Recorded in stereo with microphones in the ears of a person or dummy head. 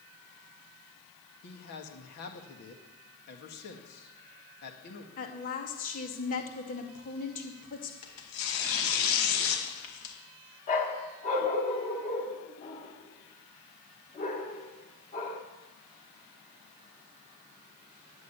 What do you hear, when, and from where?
1.4 s a man speaking: 55° left (ahead or behind), 2 m
5.2 s a woman speaking: 45° left (ahead or behind), 2.5 m
8.0 s tearing paper: 80° left, 2.5 m
10.7 s a dog barking: 40° left (ahead or behind), 1.9 m